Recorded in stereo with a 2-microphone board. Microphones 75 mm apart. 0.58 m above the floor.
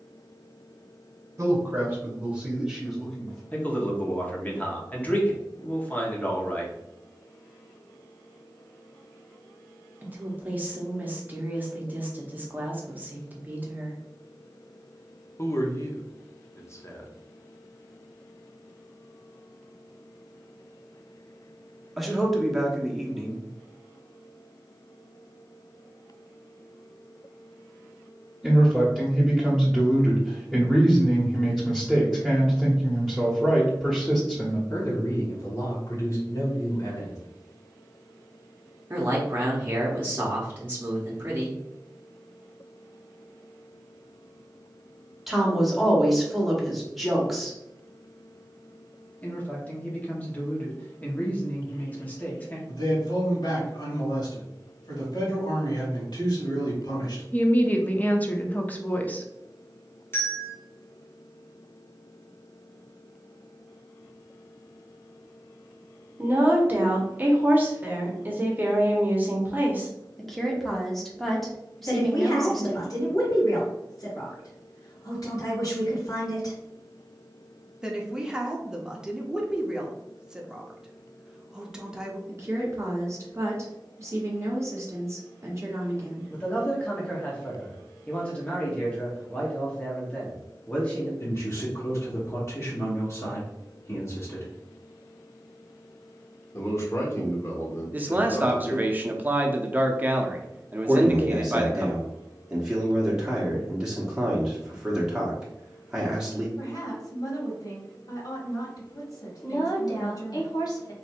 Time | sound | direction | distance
1.4 | a man speaking | 40° right (ahead or behind) | 1.7 m
3.5 | a man speaking | 20° left (ahead or behind) | 1.0 m
10.0 | a woman speaking | 25° right (ahead or behind) | 1.0 m
15.4 | a man speaking | 40° left (ahead or behind) | 0.8 m
22.0 | a man speaking | centre (ahead or behind) | 0.9 m
28.4 | a man speaking | 5° right (ahead or behind) | 1.2 m
34.7 | a man speaking | 40° left (ahead or behind) | 1.5 m
38.9 | a man speaking | 25° right (ahead or behind) | 0.9 m
45.3 | a woman speaking | centre (ahead or behind) | 1.3 m
49.2 | a man speaking | 20° left (ahead or behind) | 1.1 m
52.7 | a man speaking | 70° left (ahead or behind) | 2 m
57.3 | a woman speaking | 20° left (ahead or behind) | 0.6 m
60.1 | a bell | 35° left (ahead or behind) | 1.6 m
66.2 | a woman speaking | 25° right (ahead or behind) | 1.1 m
70.2 | a woman speaking | 5° left (ahead or behind) | 1.1 m
71.9 | a woman speaking | 50° left (ahead or behind) | 2 m
77.8 | a woman speaking | 10° right (ahead or behind) | 0.9 m
82.3 | a woman speaking | 40° right (ahead or behind) | 1.6 m
86.3 | a man speaking | 15° left (ahead or behind) | 0.9 m
91.2 | a man speaking | 45° left (ahead or behind) | 1.3 m
96.5 | a man speaking | 40° left (ahead or behind) | 1.3 m
97.9 | a man speaking | 25° right (ahead or behind) | 0.7 m
100.8 | a man speaking | 10° right (ahead or behind) | 0.9 m
106.6 | a woman speaking | 55° left (ahead or behind) | 2 m
109.4 | a woman speaking | 65° left (ahead or behind) | 1.5 m